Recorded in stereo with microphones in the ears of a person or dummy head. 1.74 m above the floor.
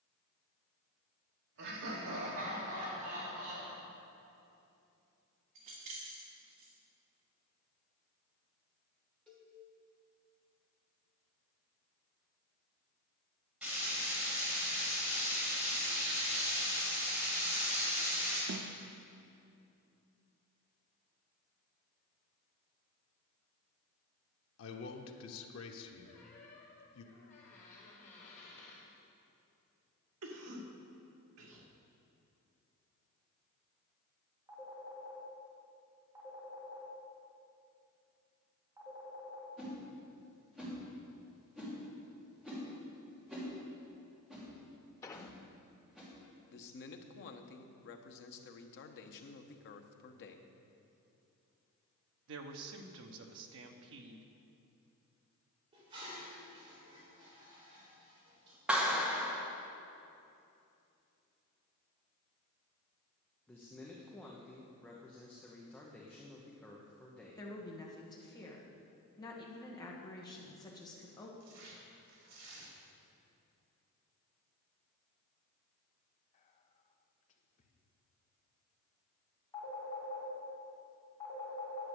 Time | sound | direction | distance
1.6 | laughter | 60° right (ahead or behind) | 2 m
5.5 | keys jangling | 45° right (ahead or behind) | 2.5 m
9.3 | a cowbell | 5° left (ahead or behind) | 1.7 m
13.6 | frying | 10° right (ahead or behind) | 4.5 m
18.5 | a snare drum | 65° right (ahead or behind) | 0.6 m
24.6 | a man speaking | 75° left (ahead or behind) | 1.2 m
26.0 | a squeak | 45° left (ahead or behind) | 2.5 m
30.2 | a cough | 80° right | 1.8 m
34.5 | a phone ringing | 15° right (ahead or behind) | 2 m
39.6 | a whoosh | centre (ahead or behind) | 3.5 m
45.0 | an explosion | 15° left (ahead or behind) | 0.6 m
46.5 | a man speaking | 60° left (ahead or behind) | 1.0 m
52.3 | a man speaking | 75° right (ahead or behind) | 1.0 m
55.7 | dishes clattering | 30° right (ahead or behind) | 3.5 m
58.7 | a clap | 10° right (ahead or behind) | 1.8 m
63.5 | a man speaking | 10° left (ahead or behind) | 1.1 m
67.4 | a woman speaking | 20° left (ahead or behind) | 1.7 m
71.4 | tearing paper | 80° right | 3.5 m
76.3 | whispering | 40° left (ahead or behind) | 1.1 m
79.5 | a phone ringing | 25° left (ahead or behind) | 3 m